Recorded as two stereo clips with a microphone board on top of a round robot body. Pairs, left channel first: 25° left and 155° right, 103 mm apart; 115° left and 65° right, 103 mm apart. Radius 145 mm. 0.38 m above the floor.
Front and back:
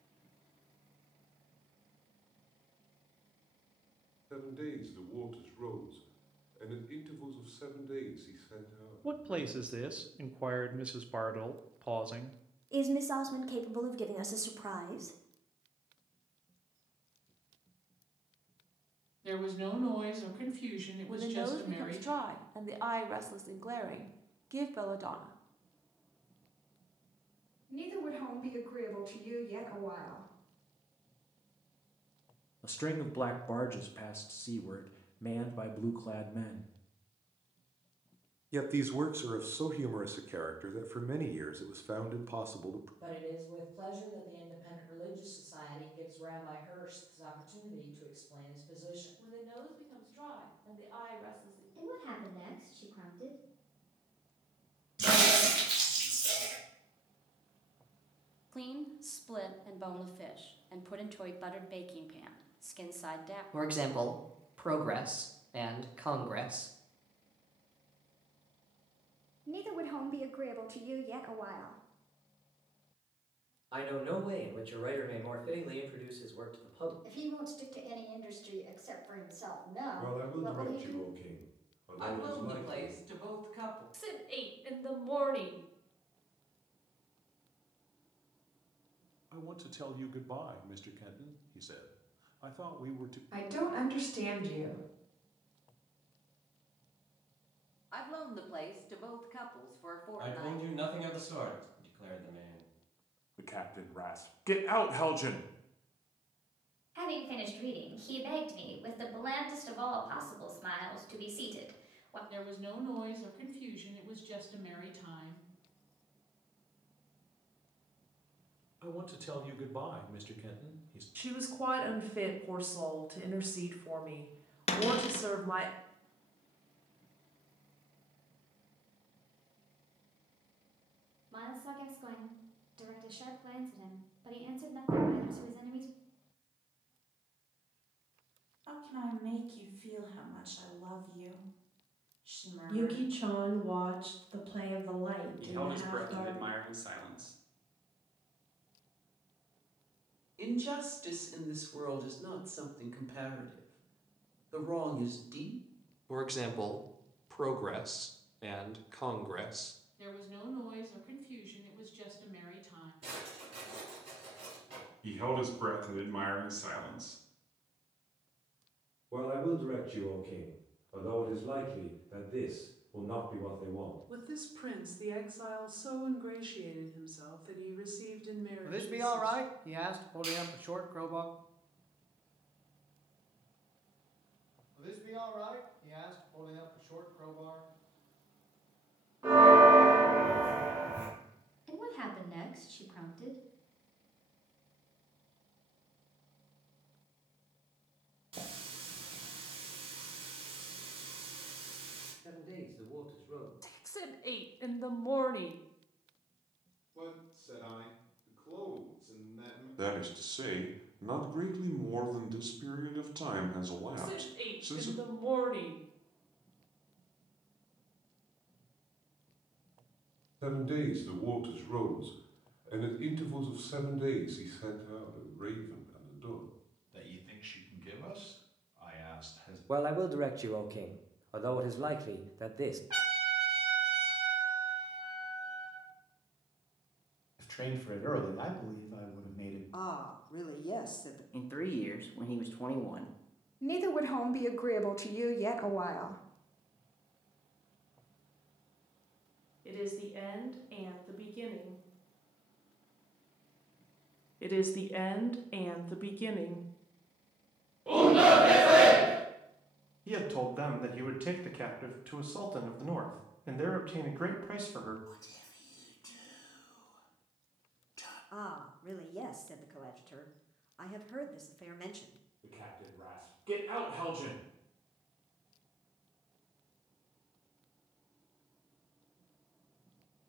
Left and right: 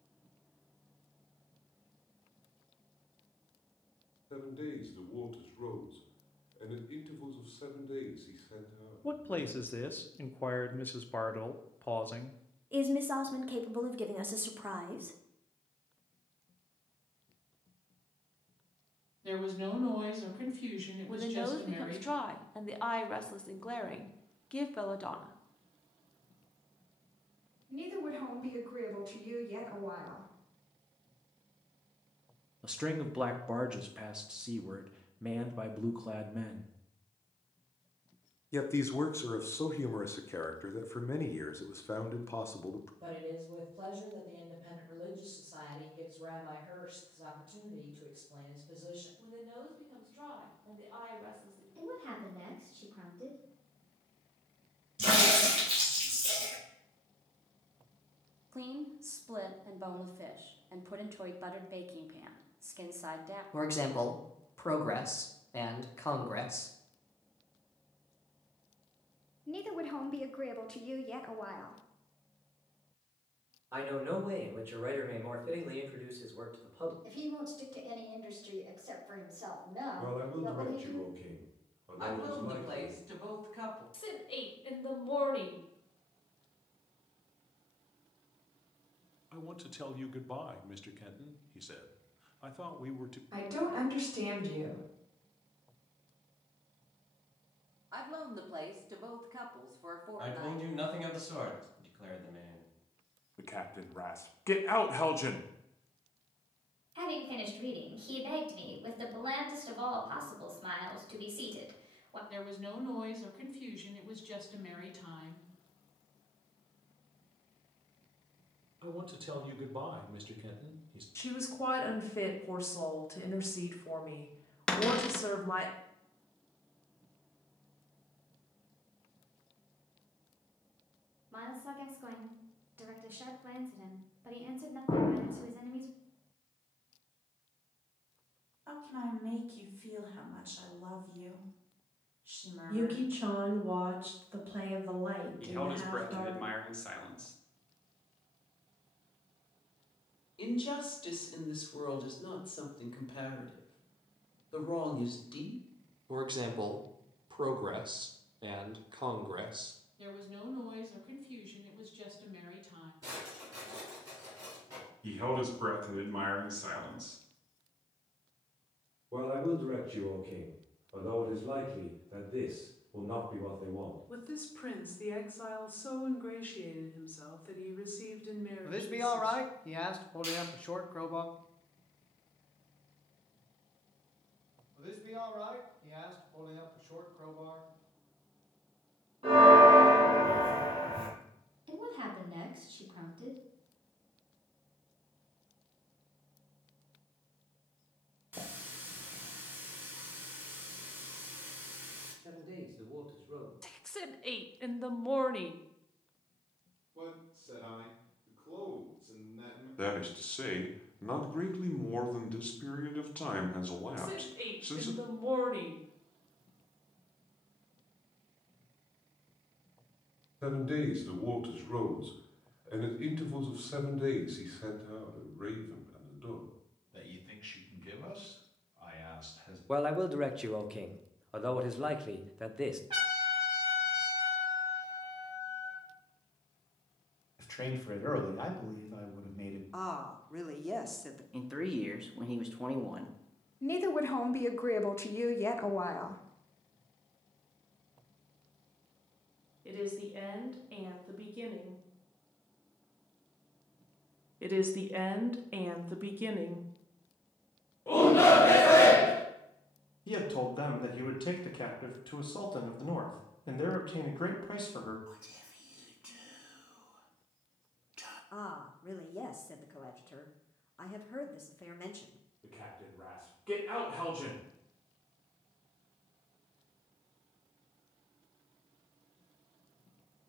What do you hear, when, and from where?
4.3 s a man speaking: 120° left, 1.6 m
9.0 s a man speaking: 145° left, 0.8 m
12.7 s a woman speaking: 125° right, 1.1 m
19.2 s a woman speaking: 120° right, 3.5 m
21.1 s a woman speaking: straight behind, 0.9 m
27.7 s a woman speaking: 115° right, 4 m
32.6 s a man speaking: 5° left, 0.8 m
38.5 s a man speaking: 155° left, 0.9 m
43.0 s a woman speaking: 100° right, 2.5 m
49.2 s a woman speaking: 105° right, 2.5 m
51.8 s a woman speaking: 130° right, 2 m
55.0 s a crack: 105° right, 2.5 m
58.5 s a woman speaking: 60° right, 1.1 m
63.5 s a man speaking: 140° left, 1.2 m
69.5 s a woman speaking: 175° right, 0.9 m
73.7 s a man speaking: 130° right, 2 m
77.0 s a woman speaking: 110° right, 2.5 m
80.0 s a man speaking: 120° right, 3.5 m
82.0 s a woman speaking: 125° right, 3.5 m
83.9 s a woman speaking: 115° left, 1.7 m
89.3 s a man speaking: 155° right, 1.0 m
93.3 s a woman speaking: 115° right, 3 m
97.9 s a woman speaking: 45° right, 1.1 m
100.2 s a man speaking: 150° right, 2.5 m
103.4 s a man speaking: 65° left, 0.9 m
107.0 s a woman speaking: 95° right, 3 m
112.3 s a woman speaking: 155° right, 2.5 m
118.8 s a man speaking: 90° right, 1.6 m
121.2 s a woman speaking: 145° left, 1.5 m
124.7 s a cupboard door: 30° left, 0.5 m
131.3 s a woman speaking: 135° right, 1.2 m
134.9 s an explosion: 150° left, 0.9 m
138.7 s a woman speaking: 135° right, 3 m
142.7 s a woman speaking: 135° right, 2.5 m
145.4 s a man speaking: 170° right, 1.5 m
150.4 s a woman speaking: 140° left, 1.7 m
156.1 s a man speaking: 65° right, 1.1 m
160.0 s a woman speaking: 95° right, 3 m
163.0 s a drawer: 125° right, 4 m
165.0 s a man speaking: 110° right, 3 m
169.1 s a man speaking: 110° right, 3 m
174.1 s a woman speaking: straight behind, 1.7 m
178.6 s a man speaking: 170° left, 1.0 m
180.2 s a finger snap: 130° right, 3.5 m
184.8 s a man speaking: 120° right, 2.5 m
189.2 s a bell: 95° right, 3 m
191.7 s a woman speaking: 70° right, 1.8 m
198.3 s a running tap: 140° right, 1.1 m
202.2 s a man speaking: 100° right, 1.8 m
203.6 s a woman speaking: 30° left, 0.8 m
206.9 s a man speaking: 105° right, 2.5 m
209.8 s a man speaking: 175° right, 1.4 m
214.0 s a woman speaking: 125° right, 2 m
220.4 s a man speaking: 145° right, 2.5 m
226.9 s a man speaking: 120° right, 4 m
229.7 s a man speaking: 145° right, 0.9 m
232.9 s a trumpet: 105° right, 3 m
237.4 s a man speaking: 65° left, 1.4 m
239.7 s a woman speaking: 25° left, 1.0 m
241.3 s a man speaking: 10° left, 0.9 m
243.6 s a woman speaking: 65° left, 0.9 m
249.7 s a woman speaking: 115° right, 1.4 m
254.4 s a woman speaking: 25° right, 0.8 m
257.9 s a shout: 135° left, 1.2 m
260.1 s a man speaking: 130° left, 1.3 m
265.1 s whispering: 5° left, 1.0 m
268.3 s a woman speaking: 105° left, 1.0 m
272.4 s a man speaking: 150° right, 2 m